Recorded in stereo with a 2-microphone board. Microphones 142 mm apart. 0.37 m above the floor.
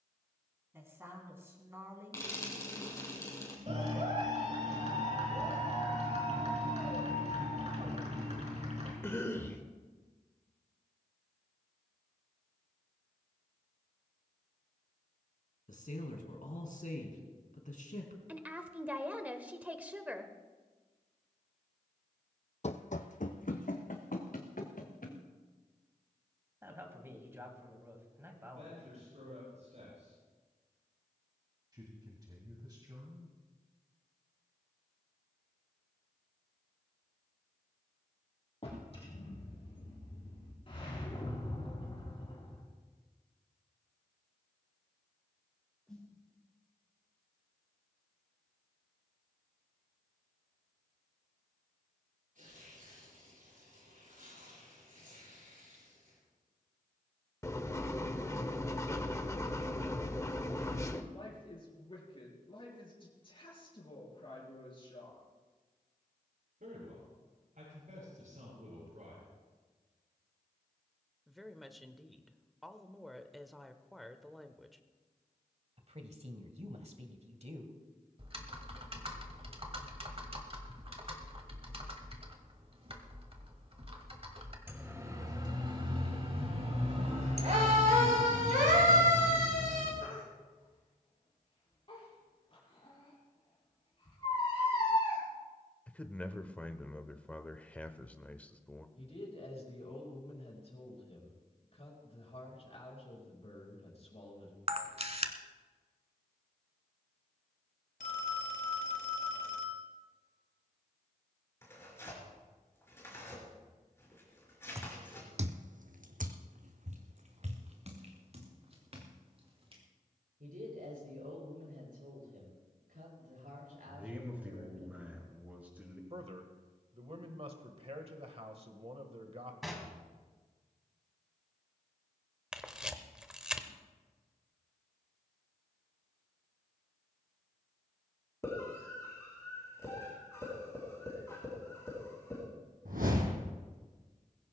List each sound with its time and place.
0.7 s a woman speaking: 15° right (ahead or behind), 3.5 m
2.1 s frying: 20° left (ahead or behind), 3.5 m
3.7 s a clap: 50° right (ahead or behind), 4 m
9.0 s a cough: 20° left (ahead or behind), 1.0 m
15.7 s a man speaking: 65° left (ahead or behind), 3 m
18.3 s a woman speaking: 10° right (ahead or behind), 1.1 m
22.6 s running footsteps: 55° left (ahead or behind), 0.9 m; by 25.2 s 75° left (ahead or behind), 3 m
26.6 s a man speaking: 15° right (ahead or behind), 2.5 m
28.4 s a man speaking: 55° right (ahead or behind), 8.5 m
31.7 s a man speaking: 30° right (ahead or behind), 2 m
38.6 s a drawer: 45° left (ahead or behind), 5 m
40.7 s a whoosh: 40° left (ahead or behind), 4 m
45.9 s a snare drum: 5° left (ahead or behind), 6 m
52.4 s tearing paper: 80° right, 8 m
57.4 s writing: 20° left (ahead or behind), 1.1 m
61.1 s a woman speaking: 40° left (ahead or behind), 5 m
66.6 s a man speaking: 75° right (ahead or behind), 7.5 m
71.3 s a woman speaking: centre (ahead or behind), 0.9 m
75.8 s a woman speaking: 50° right (ahead or behind), 1.8 m
78.2 s typing on a keyboard: 45° right (ahead or behind), 1.5 m
84.7 s a siren: 15° right (ahead or behind), 2.5 m; by 89.9 s 70° right (ahead or behind), 5.5 m
90.0 s a baby crying: 40° left (ahead or behind), 7.5 m
95.9 s a man speaking: 10° left (ahead or behind), 0.9 m
99.0 s a man speaking: 45° left (ahead or behind), 5 m
104.7 s a camera shutter: 50° right (ahead or behind), 1.0 m
108.0 s a phone ringing: 65° left (ahead or behind), 1.3 m
111.6 s tearing paper: 20° left (ahead or behind), 6 m
114.8 s footsteps: 20° right (ahead or behind), 1.1 m; by 119.8 s 40° right (ahead or behind), 4.5 m
120.4 s a man speaking: 80° right, 7.5 m
123.9 s a man speaking: 10° right (ahead or behind), 3.5 m
126.1 s a man speaking: 45° right (ahead or behind), 1.8 m
129.6 s knocking: centre (ahead or behind), 3 m
132.5 s a camera shutter: 5° right (ahead or behind), 0.9 m
138.4 s a scream: 20° left (ahead or behind), 4 m
142.8 s a whoosh: 80° right, 2.5 m